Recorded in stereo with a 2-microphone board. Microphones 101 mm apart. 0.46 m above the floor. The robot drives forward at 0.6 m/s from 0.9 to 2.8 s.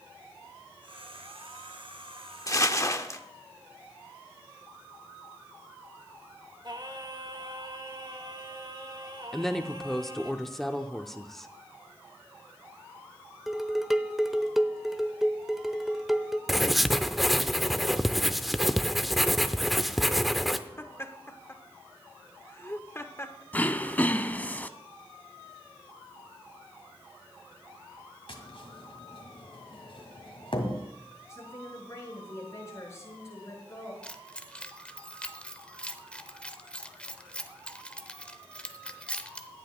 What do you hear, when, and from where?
2.5 s crumpling: 35° left (ahead or behind), 0.7 m; by 3.2 s 30° left (ahead or behind), 0.7 m
6.6 s singing: 45° right (ahead or behind), 1.3 m
9.3 s a woman speaking: 5° left (ahead or behind), 0.8 m
13.5 s dishes clattering: centre (ahead or behind), 0.8 m
16.5 s writing: centre (ahead or behind), 0.6 m
20.8 s laughter: 25° left (ahead or behind), 1.0 m
23.5 s throat clearing: 15° left (ahead or behind), 0.6 m
28.3 s tapping: 60° left (ahead or behind), 2.0 m
31.3 s a woman speaking: 30° left (ahead or behind), 5.5 m
34.0 s keys jangling: 10° left (ahead or behind), 0.8 m